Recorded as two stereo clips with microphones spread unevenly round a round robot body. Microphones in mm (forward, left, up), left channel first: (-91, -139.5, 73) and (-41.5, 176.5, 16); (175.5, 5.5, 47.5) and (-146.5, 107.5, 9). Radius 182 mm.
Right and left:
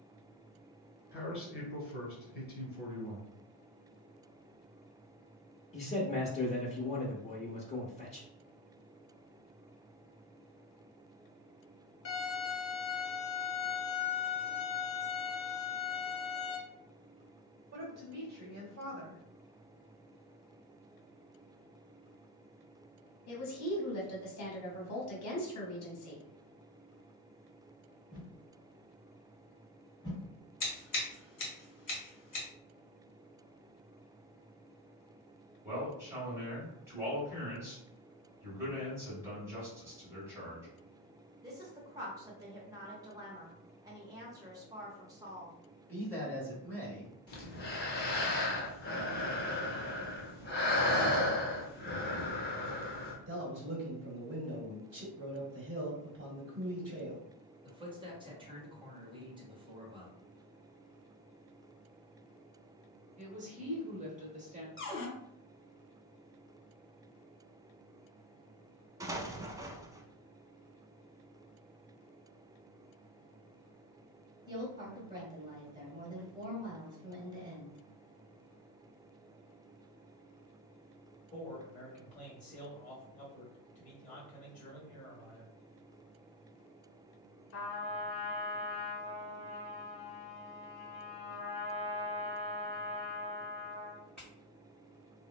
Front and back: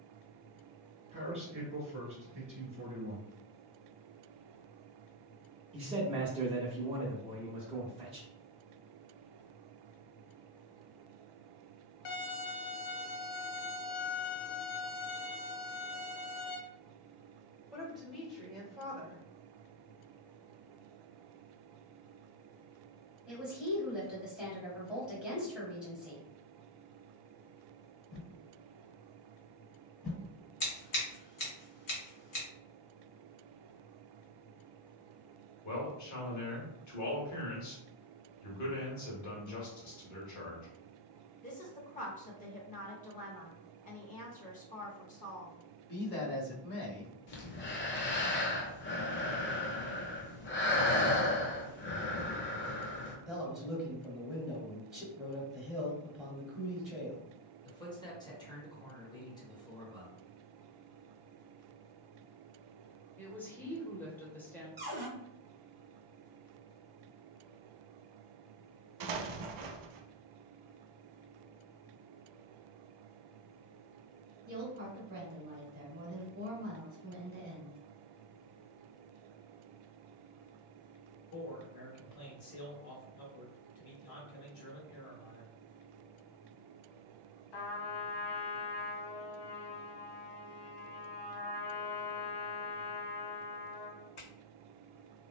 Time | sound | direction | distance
1.1 | a man speaking | 155° right | 1.8 m
5.7 | a man speaking | 165° right | 0.9 m
12.1 | a violin | 45° right | 0.9 m
17.7 | a woman speaking | 80° left | 1.2 m
23.3 | a woman speaking | 120° right | 1.0 m
28.1 | a whoosh | 5° right | 1.6 m
30.6 | scissors | 45° right | 1.7 m
35.6 | a man speaking | 10° left | 1.6 m
41.4 | a woman speaking | 40° left | 0.9 m
45.9 | a man speaking | straight ahead | 1.4 m
47.3 | breathing | 50° right | 0.6 m
53.3 | a man speaking | 80° left | 1.3 m
57.6 | a man speaking | 60° left | 1.1 m
63.2 | a woman speaking | 75° left | 1.2 m
64.8 | a cupboard door | 150° right | 1.2 m
69.0 | an explosion | 165° left | 0.5 m
74.5 | a woman speaking | 135° left | 1.4 m
81.3 | a man speaking | 30° right | 1.5 m
87.5 | a trumpet | 50° right | 0.9 m
94.2 | footsteps | 10° right | 1.2 m